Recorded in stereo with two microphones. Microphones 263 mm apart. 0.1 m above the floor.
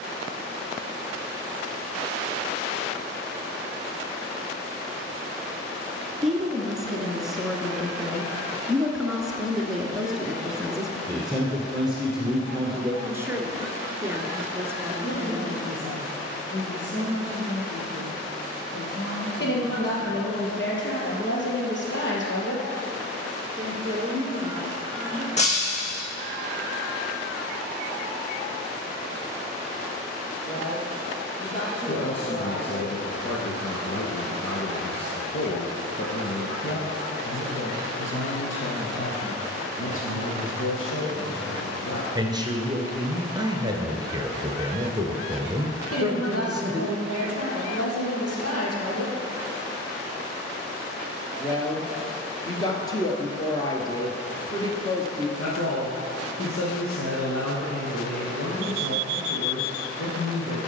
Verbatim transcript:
Bathing in mustard and sword make life, you will come off splendidly at those two exercises. They attempted Kerensky to recount the... Oh, sure. Yeah, that's why. Tienen cuidado con la oferta, las de disguise, ¿verdad? Well, some might say that the party conflict is not as a whole, but only yeah. And she will be I had no care for them or their opinion. Well, you got to it before I did. Pretty close to you. That's all. He suddenly said, allowing him to wait one result afterwards,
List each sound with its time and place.
6.2 s a woman speaking: centre (ahead or behind), 1.1 m
11.1 s a man speaking: centre (ahead or behind), 1.5 m
13.0 s a woman speaking: 10° right (ahead or behind), 1.1 m
15.0 s a woman speaking: 45° left (ahead or behind), 3.5 m
19.4 s a woman speaking: 45° left (ahead or behind), 2.5 m
23.6 s a woman speaking: 20° right (ahead or behind), 1.1 m
25.4 s breaking glass: 25° left (ahead or behind), 1.7 m
30.4 s a woman speaking: 35° left (ahead or behind), 3 m
31.9 s a man speaking: 45° left (ahead or behind), 1.5 m
36.6 s a man speaking: 50° left (ahead or behind), 2.5 m
39.7 s a man speaking: 55° left (ahead or behind), 3.5 m
42.1 s a man speaking: 15° right (ahead or behind), 1.3 m
45.9 s a woman speaking: 65° left (ahead or behind), 2.5 m
51.4 s a woman speaking: 15° left (ahead or behind), 1.5 m
55.4 s a man speaking: 55° left (ahead or behind), 2.5 m